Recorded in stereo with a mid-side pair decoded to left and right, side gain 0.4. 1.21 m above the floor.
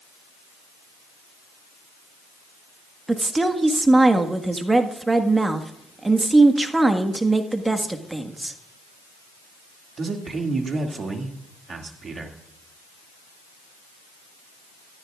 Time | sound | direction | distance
3.1 | a woman speaking | 25° right | 1.6 m
10.0 | a man speaking | 50° right | 2.5 m